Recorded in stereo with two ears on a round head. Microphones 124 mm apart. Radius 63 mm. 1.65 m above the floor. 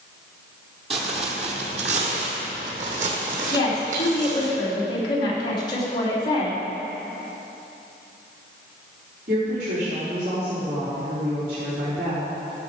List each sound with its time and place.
0.9 s footsteps: 45° right (ahead or behind), 2 m; by 4.5 s 60° right (ahead or behind), 4 m
3.5 s a woman speaking: 35° left (ahead or behind), 4 m
9.3 s a woman speaking: 80° right, 4.5 m